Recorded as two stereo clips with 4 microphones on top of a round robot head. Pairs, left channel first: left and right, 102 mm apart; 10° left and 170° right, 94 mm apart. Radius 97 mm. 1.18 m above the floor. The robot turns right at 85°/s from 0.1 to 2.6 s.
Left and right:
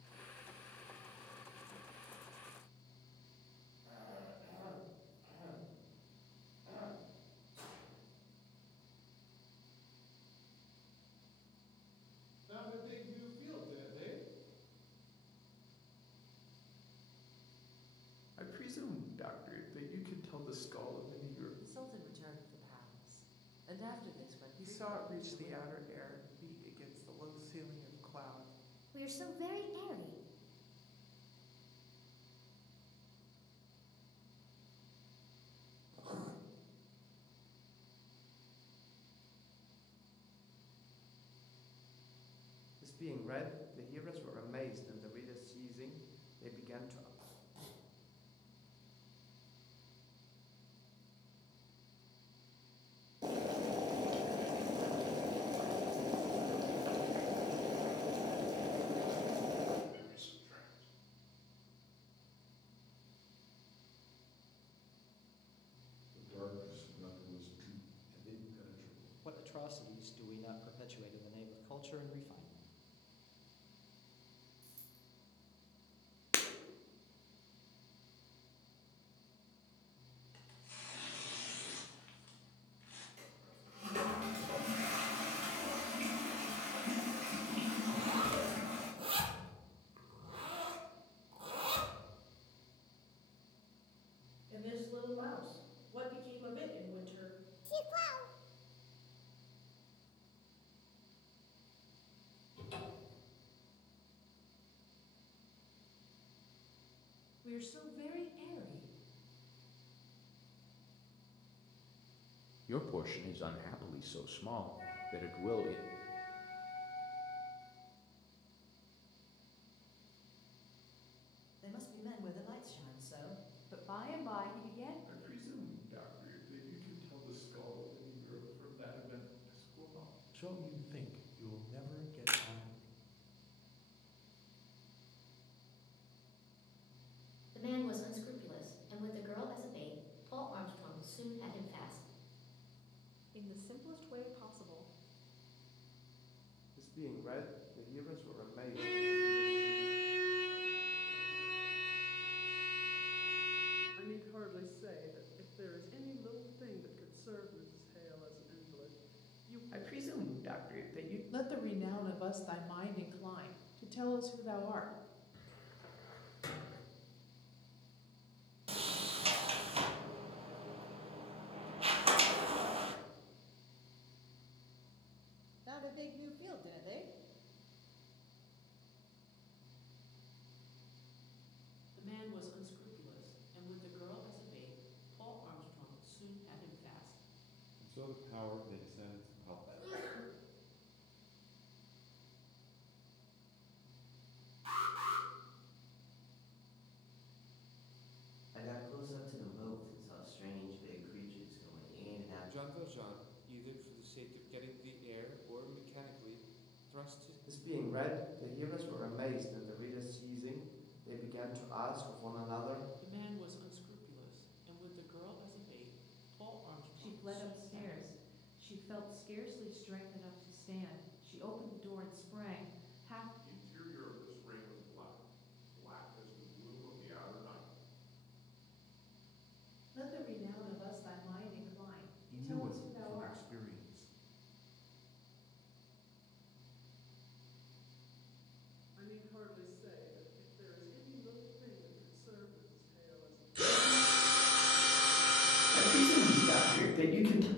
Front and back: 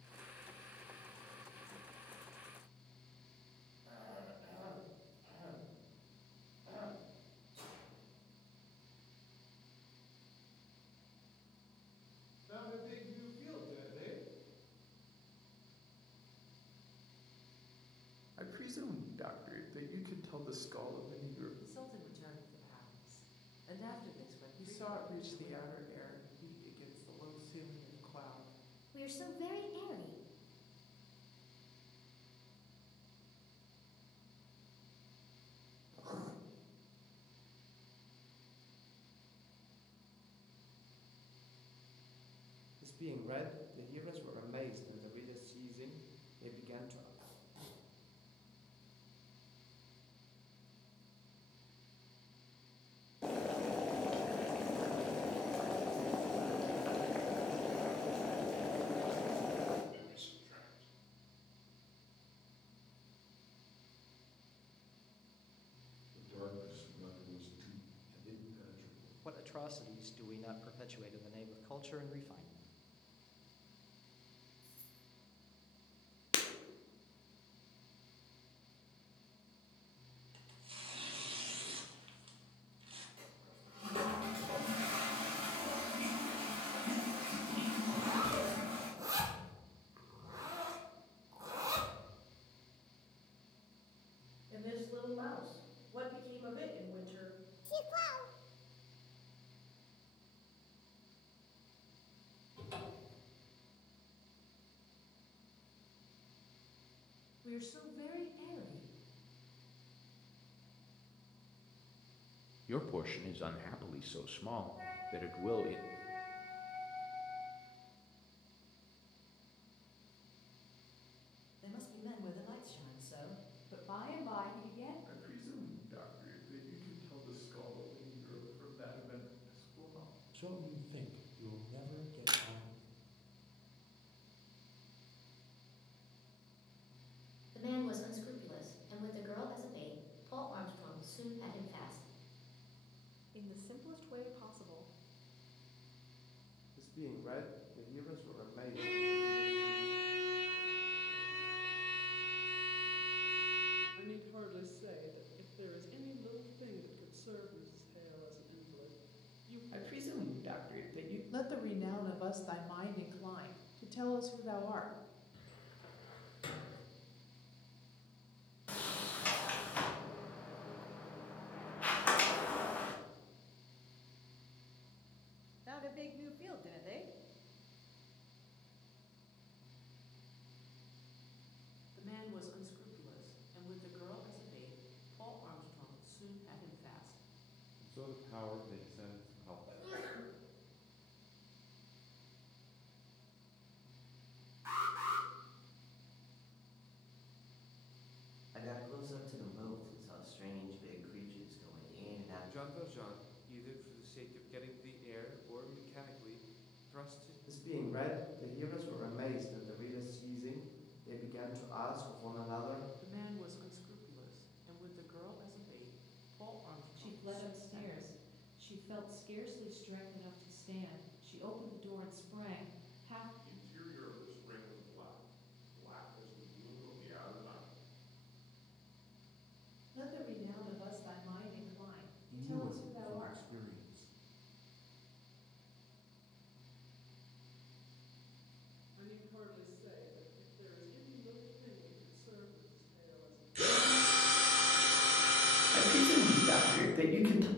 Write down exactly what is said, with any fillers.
How did they do feel that day? I presume, Doctor, that you could tell the skull of many Europe. The Sultan returned to the palace, and after this, when he saw it reach the outer air and beat against the low ceiling of cloud. We are so very airy. This being read, the hearers were amazed, and the reader ceasing, they began to up. The darkness of nothing was deep and impenetrable. What atrocities do we not perpetuate in the name of culture and refinement? And this little mouse, what became of it in winter? She flew. We are so very airy. Your portion is unhappily so small that it will... It There must be men where the lights shine so. But by and by he began... I presume, Doctor, that you can tell the skull in Europe from that event as well. So you think you'll never get on? The man was unscrupulous, and with the girl as a bait, Paul Armstrong soon had him fast. In the simplest way possible. This being read, the hearers were amazed. I need hardly say that if there is any little thing that could serve Missus Hale as an invalid, you... I presume, Doctor, that you... Let the renown of us thy mind incline, to tell us who thou art. Found a big new field, didn't they? The man was unscrupulous, and with the girl as a bait, Paul Armstrong soon had him fast. And so the power they descended to help that. I got close up to them both and saw strange big creatures going in and out. Jean Valjean, either for the sake of getting the air or mechanically, thrust it. This being read, the hearers were amazed, and the reader ceasing, they began to ask of one another. The man was unscrupulous, and with the girl as a bait, Paul Armstrong... She fled upstairs. She felt scarcely strength enough to stand. She opened the door and sprang. Half... The interior of the spring was black, black as the gloom of the outer night. Let the renown of us thy mind incline. You tell us who thou art. Experience. I need hardly say that if there is any little thing that could serve Missus Hale as a... I presume, Doctor, that you can...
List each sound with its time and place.
3.9 s a cough: 150° right, 3.5 m
7.5 s a gunshot: 160° right, 3.5 m
12.5 s a woman speaking: 55° right, 3.5 m
18.4 s a man speaking: 140° left, 1.1 m
21.6 s a woman speaking: 40° right, 1.2 m
24.6 s a woman speaking: 30° right, 1.2 m
28.9 s a woman speaking: 35° right, 1.1 m
35.9 s writing: 120° right, 0.7 m
42.8 s a man speaking: straight behind, 0.8 m
47.2 s writing: 135° right, 3 m
53.2 s boiling: 75° right, 0.5 m
59.9 s a man speaking: 155° right, 4.5 m
66.1 s a man speaking: 150° right, 3.5 m
69.2 s a man speaking: 90° left, 1.0 m
74.6 s a dropped coin: 90° right, 1.3 m
76.3 s breaking glass: 30° left, 0.6 m
80.3 s tearing paper: 165° left, 1.1 m
83.2 s a toilet flushing: 125° right, 1.1 m
87.9 s a zipper: 120° right, 1.0 m
94.5 s a woman speaking: 120° right, 2.5 m
97.7 s a child speaking: 50° left, 0.5 m
102.6 s a cupboard door: 130° left, 2.5 m
107.4 s a woman speaking: 55° left, 1.6 m
112.7 s a man speaking: 80° left, 0.6 m
114.8 s a flute: 110° left, 1.9 m
121.6 s a man speaking: 40° left, 1.8 m
123.7 s a woman speaking: 20° left, 1.1 m
125.0 s a man speaking: 80° right, 1.8 m
130.3 s a man speaking: 170° left, 1.0 m
131.9 s a camera shutter: 150° right, 0.5 m
137.6 s a woman speaking: 55° left, 2.5 m
143.3 s a woman speaking: 135° right, 0.7 m
146.8 s a man speaking: 45° left, 0.9 m
148.8 s a violin: 140° right, 1.1 m
154.0 s a woman speaking: 165° right, 0.7 m
159.7 s a man speaking: 175° right, 1.3 m
161.3 s a woman speaking: 50° left, 1.2 m
165.3 s a cupboard door: 40° left, 0.9 m
168.7 s a sliding door: 65° right, 0.7 m
175.7 s a woman speaking: 105° right, 0.7 m
181.9 s a woman speaking: 70° left, 2 m
187.8 s a man speaking: 90° right, 0.5 m
189.7 s a sneeze: 135° right, 2.5 m
194.7 s an alarm: 110° right, 2.5 m
198.5 s a man speaking: 120° left, 1.9 m
202.5 s a man speaking: 75° right, 0.8 m
207.5 s a man speaking: 45° right, 1.5 m
213.0 s a woman speaking: 115° right, 1.0 m
217.0 s a woman speaking: 170° right, 0.8 m
223.4 s a man speaking: 160° right, 4 m
229.9 s a woman speaking: 170° left, 3.5 m
232.3 s a man speaking: 175° right, 0.7 m
239.0 s a woman speaking: 155° right, 1.7 m
243.6 s a drill: 140° right, 1.5 m
245.7 s a man speaking: 120° left, 2.5 m